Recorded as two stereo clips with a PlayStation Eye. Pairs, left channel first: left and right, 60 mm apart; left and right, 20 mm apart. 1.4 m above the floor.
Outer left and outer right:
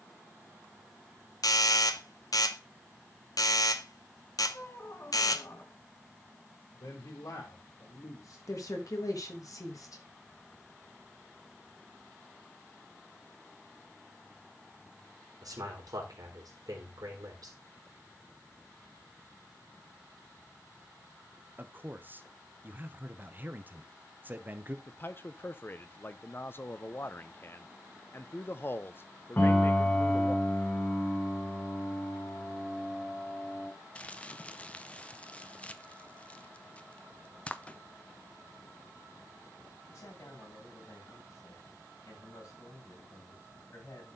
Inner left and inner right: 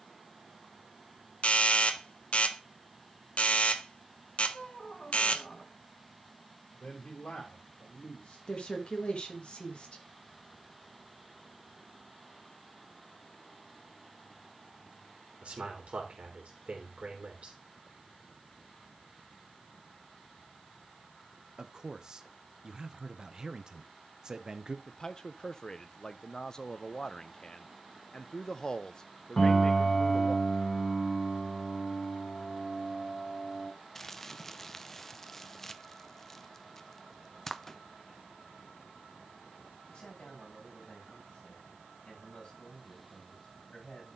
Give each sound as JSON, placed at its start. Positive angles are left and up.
{"t": 1.4, "sound": "a doorbell", "side_deg": 75, "distance_m": 0.7}
{"t": 4.5, "sound": "a squeak", "side_deg": 40, "distance_m": 1.3}
{"t": 6.7, "sound": "a man speaking", "side_deg": 80, "distance_m": 2.5}
{"t": 8.5, "sound": "a woman speaking", "side_deg": 65, "distance_m": 2.0}
{"t": 15.4, "sound": "a man speaking", "side_deg": -85, "distance_m": 3.0}
{"t": 21.6, "sound": "a man speaking", "side_deg": -35, "distance_m": 0.8}
{"t": 24.9, "sound": "a man speaking", "side_deg": 35, "distance_m": 0.6}
{"t": 29.4, "sound": "a piano", "side_deg": 30, "distance_m": 3.5}
{"t": 34.0, "sound": "crumpling", "side_deg": 20, "distance_m": 0.5}
{"t": 39.9, "sound": "a man speaking", "side_deg": 50, "distance_m": 7.0}